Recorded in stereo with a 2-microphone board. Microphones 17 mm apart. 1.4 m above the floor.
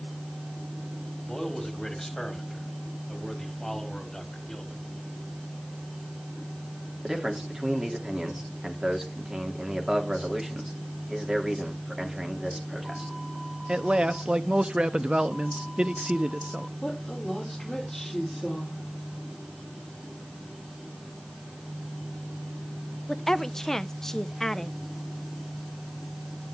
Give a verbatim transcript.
Boyle was a great experimenter, a worthy follower of Doctor Gilbert. The difference between these opinions and those contained in the above resolutions is their reason for entering this protest. At last, like most rapid developments, it exceeded itself. What a lost wretch she saw. With every chance she is added,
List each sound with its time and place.
1.3 s a man speaking: 40° left (ahead or behind), 5 m
7.0 s a man speaking: 20° right (ahead or behind), 2.5 m
13.7 s a man speaking: 75° right (ahead or behind), 0.7 m
16.8 s a woman speaking: 25° left (ahead or behind), 5.5 m
23.1 s a woman speaking: 40° left (ahead or behind), 0.6 m